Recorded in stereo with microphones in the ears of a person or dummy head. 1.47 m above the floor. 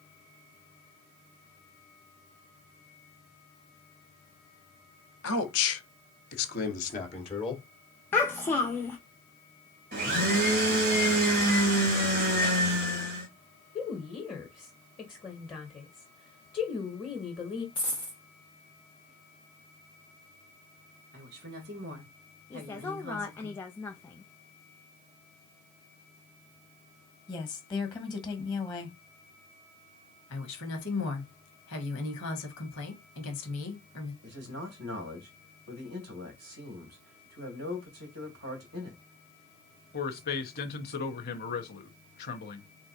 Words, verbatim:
Ouch! Exclaimed the snapping turtle. Awesome! Two years! Exclaimed Dantes. Do you really believe... I wish for nothing more. He Have says all right and he does nothing. Yes, they are coming to take me away. I wish for nothing more. Have you any cause of complaint against me or me? It is not knowledge, for the intellect seems to have no particular part in it. For a space, Denton stood over him irresolute, trembling.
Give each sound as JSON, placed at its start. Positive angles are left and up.
{"t": 5.2, "sound": "a man speaking", "side_deg": 80, "distance_m": 1.0}
{"t": 8.1, "sound": "a child speaking", "side_deg": 15, "distance_m": 0.7}
{"t": 9.9, "sound": "a blender", "side_deg": -45, "distance_m": 1.8}
{"t": 13.8, "sound": "a woman speaking", "side_deg": 25, "distance_m": 1.2}
{"t": 17.8, "sound": "a dropped coin", "side_deg": 20, "distance_m": 0.9}
{"t": 21.1, "sound": "a woman speaking", "side_deg": -50, "distance_m": 1.5}
{"t": 22.5, "sound": "a woman speaking", "side_deg": 10, "distance_m": 0.6}
{"t": 27.3, "sound": "a woman speaking", "side_deg": 25, "distance_m": 1.4}
{"t": 30.3, "sound": "a woman speaking", "side_deg": 70, "distance_m": 1.4}
{"t": 34.2, "sound": "a man speaking", "side_deg": -60, "distance_m": 2.0}
{"t": 39.9, "sound": "a man speaking", "side_deg": 55, "distance_m": 0.8}